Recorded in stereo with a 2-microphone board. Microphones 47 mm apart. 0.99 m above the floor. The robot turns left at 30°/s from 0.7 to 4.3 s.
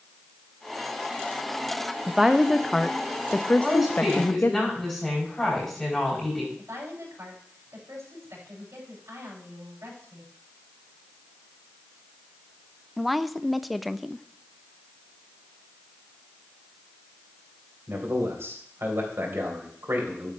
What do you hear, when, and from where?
2.1 s a woman speaking: 15° right (ahead or behind), 0.7 m; by 4.6 s 50° left (ahead or behind), 0.7 m
3.6 s a woman speaking: 10° right (ahead or behind), 8 m; by 6.5 s 15° left (ahead or behind), 8 m
6.6 s a woman speaking: 80° right, 7 m
13.0 s a woman speaking: centre (ahead or behind), 0.7 m
17.9 s a man speaking: 65° right (ahead or behind), 4 m